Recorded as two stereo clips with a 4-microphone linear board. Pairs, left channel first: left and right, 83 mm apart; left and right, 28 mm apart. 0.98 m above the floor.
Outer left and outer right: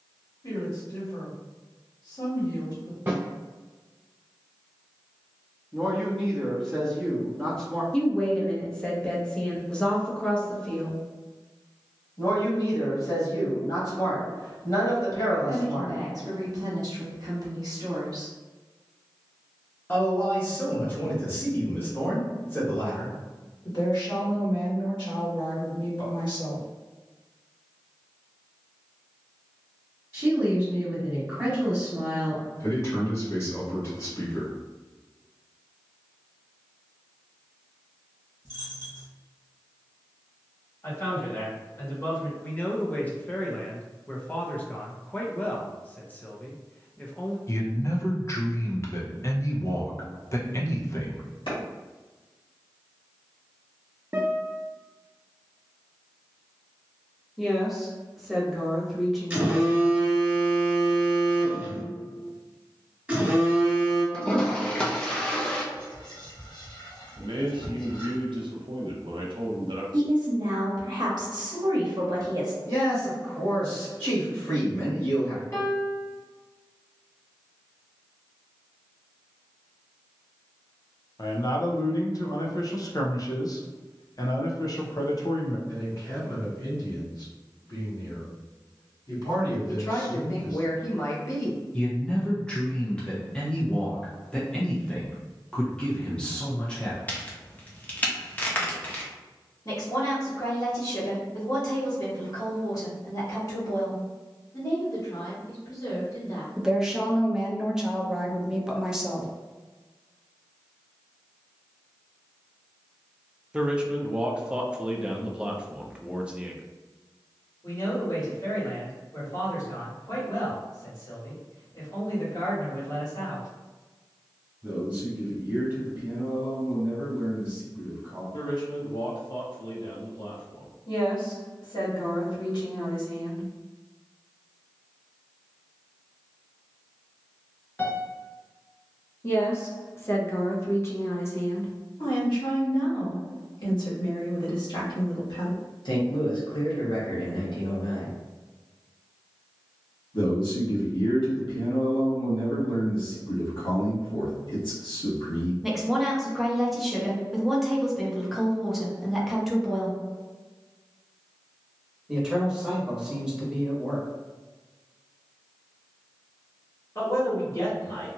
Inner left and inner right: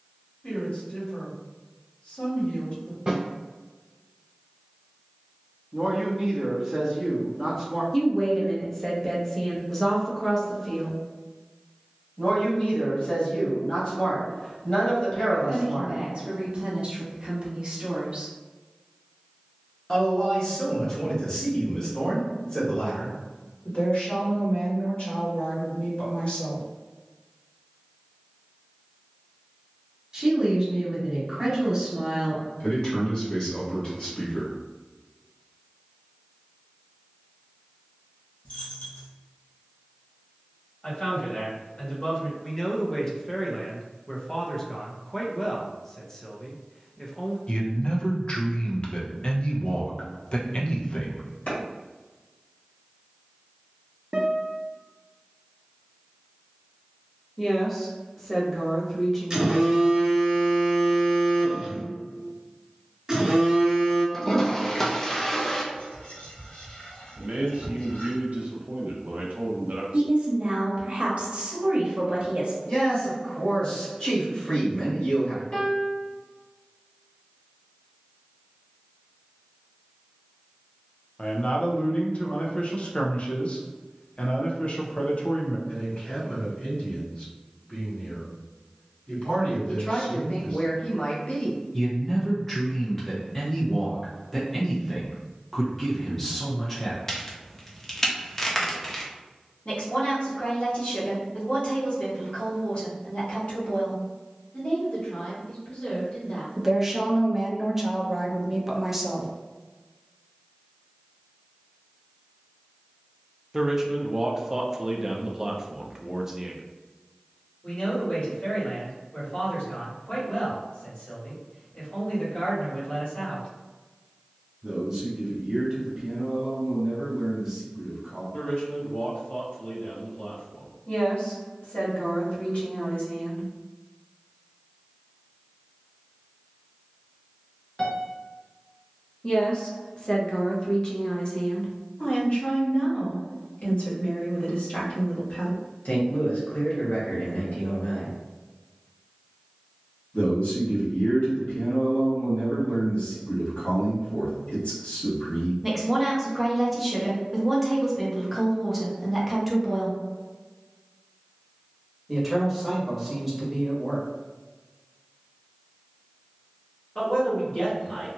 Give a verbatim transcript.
Spirits differ. Some yield to the power. Nor you neither, says you, not smart. You wait a minute, said Betsy, and was off across the field. Nor you neither, says you, not smart. None of the pair of us Bedding smart. Bags were replenished from the company's stores. "Oh, I so much wanted to see you, Miss Thorne," said the latter. "There shall no man nor child ride with me but myself." She leaves me with an incredulous smile. Teddy turned his face upward to the speaker. "I found her there, and above her we know the way to Fairyland, where Father's gone, quite well," said Sylvie. "If only—" He had never dreamed that any walk, that anything... "Yes," said Garth, reaching out his The man seemed really disappointed when I told him that I... He is now perhaps sorry for what he has... Yes, of course, Chief Friedman, you have... I am not alluding to unofficial skirmishes and unofficial predatory... An encampment of Indians being near. A party of them... He tried to think where he might be. He had never dreamed that any walk, that anything, could give him so much happiness. Mix one ounce of granulated sugar with one tablespoonful of cold water and let come to a boil. The name of the tribe is preserved in that. There shall no man nor child ride with me but myself. Sir Richmond walked thoughtfully down the platform towards the inn. "We know the way to Fairyland, where Father's gone, quite well," said Sylvie. "If only the gardener would let us out." "Those who give ear to the piano alone will never learn the secret of calm." Sir Richmond walked thoughtfully down the platform. "Yes," said Garth, reaching out his hand. "Yes," said Garth, reaching out his hand. "I am trying now," answered Mary with a distracting little pout. Saint Louis cleared her record in nineteen oh nine. "Those who give ear to the piano alone will never learn the secret of calling forth its supreme..." Mix one ounce of granulated sugar with one tablespoonful of cold water and let come to a boil. The eternal cycle seems to be at work. But whether we get it, Mike,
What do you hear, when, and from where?
0.4 s a woman speaking: 55° left (ahead or behind), 1.7 m
3.1 s a snare drum: 30° right (ahead or behind), 1.1 m
5.7 s a man speaking: 5° left (ahead or behind), 0.9 m
7.9 s a woman speaking: 15° left (ahead or behind), 0.8 m
12.2 s a man speaking: 45° left (ahead or behind), 1.6 m
15.5 s a woman speaking: 50° right (ahead or behind), 1.2 m
19.9 s a man speaking: 30° left (ahead or behind), 1.1 m
23.6 s a woman speaking: 60° left (ahead or behind), 1.6 m
30.1 s a woman speaking: 30° right (ahead or behind), 1.2 m
32.6 s a man speaking: 40° left (ahead or behind), 1.6 m
38.5 s a dropped coin: 60° left (ahead or behind), 1.8 m
40.8 s a man speaking: 40° left (ahead or behind), 1.6 m
42.4 s a man speaking: 20° left (ahead or behind), 0.6 m
47.5 s a man speaking: 35° left (ahead or behind), 0.6 m
51.5 s a clap: 80° left, 1.5 m
54.1 s a guitar: 30° right (ahead or behind), 0.6 m
57.4 s a woman speaking: 5° right (ahead or behind), 1.2 m
59.3 s a phone buzzing: 15° right (ahead or behind), 1.2 m
64.1 s a toilet flushing: 10° left (ahead or behind), 0.6 m
65.7 s whispering: 65° left (ahead or behind), 1.3 m
67.2 s a man speaking: 75° right (ahead or behind), 0.8 m
69.9 s a woman speaking: 60° right (ahead or behind), 0.9 m
72.7 s a man speaking: 30° left (ahead or behind), 1.4 m
75.5 s a piano: 40° left (ahead or behind), 0.9 m
81.2 s a man speaking: 50° left (ahead or behind), 0.6 m
85.7 s a man speaking: 65° left (ahead or behind), 1.9 m
89.7 s a woman speaking: 40° left (ahead or behind), 0.8 m
91.7 s a man speaking: 10° left (ahead or behind), 0.6 m
97.1 s a crack: 20° left (ahead or behind), 0.7 m
99.7 s a woman speaking: 50° left (ahead or behind), 1.5 m
104.5 s a woman speaking: 45° left (ahead or behind), 1.4 m
106.6 s a woman speaking: 5° right (ahead or behind), 0.6 m
113.5 s a man speaking: 10° right (ahead or behind), 0.5 m
117.6 s a man speaking: 45° left (ahead or behind), 1.7 m
124.6 s a man speaking: 25° right (ahead or behind), 1.4 m
128.3 s a man speaking: 60° left (ahead or behind), 1.3 m
130.9 s a woman speaking: 70° left (ahead or behind), 1.6 m
137.8 s a piano: 20° left (ahead or behind), 0.7 m
139.2 s a woman speaking: 30° left (ahead or behind), 0.7 m
142.0 s a woman speaking: 65° left (ahead or behind), 1.5 m
145.8 s a man speaking: 70° left (ahead or behind), 1.0 m
150.1 s a man speaking: 75° left (ahead or behind), 1.6 m
155.6 s a woman speaking: centre (ahead or behind), 0.7 m
162.1 s a man speaking: 10° right (ahead or behind), 1.1 m
166.9 s a man speaking: 40° left (ahead or behind), 1.6 m